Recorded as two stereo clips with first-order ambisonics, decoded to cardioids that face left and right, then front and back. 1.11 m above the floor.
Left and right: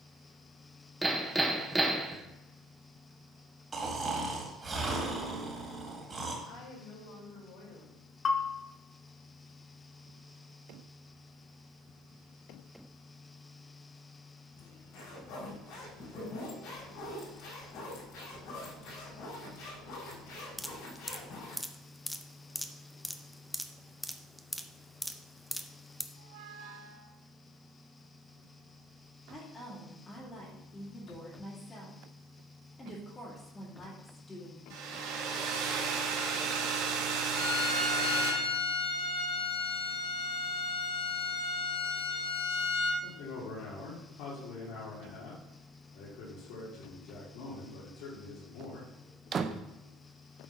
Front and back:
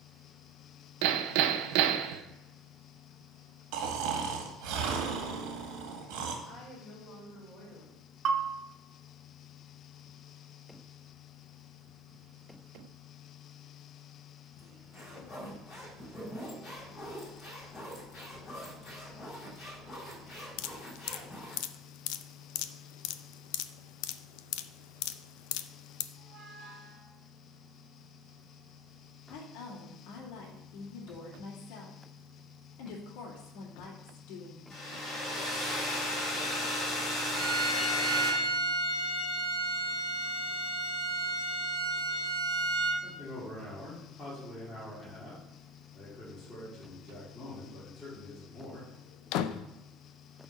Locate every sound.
1.0 s hammering: 175° right, 0.8 m
3.7 s snoring: 165° right, 1.8 m
6.5 s a woman speaking: 70° left, 4.5 m
8.2 s a bell: 145° left, 0.8 m
14.6 s a zipper: 65° left, 5 m
20.6 s dripping: straight ahead, 0.5 m
26.2 s a squeak: 120° right, 0.9 m
29.3 s a woman speaking: 20° left, 2.5 m
34.7 s a hair dryer: 65° right, 2.5 m
37.3 s a violin: 90° left, 5 m
43.0 s a man speaking: 75° left, 2.5 m
49.3 s a door slam: 25° right, 0.5 m